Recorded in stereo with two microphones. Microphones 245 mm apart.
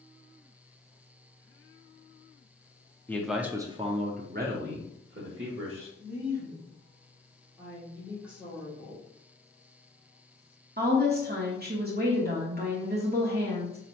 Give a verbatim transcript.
The advice was followed readily, for the feverish. Leave me. I am inexorable. All this time she was waited on by invisible hands.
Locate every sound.
3.1 s a man speaking: 10° left (ahead or behind), 0.6 m; by 5.9 s 55° right (ahead or behind), 1.3 m
6.0 s a woman speaking: 5° right (ahead or behind), 1.8 m
10.8 s a woman speaking: 40° right (ahead or behind), 0.8 m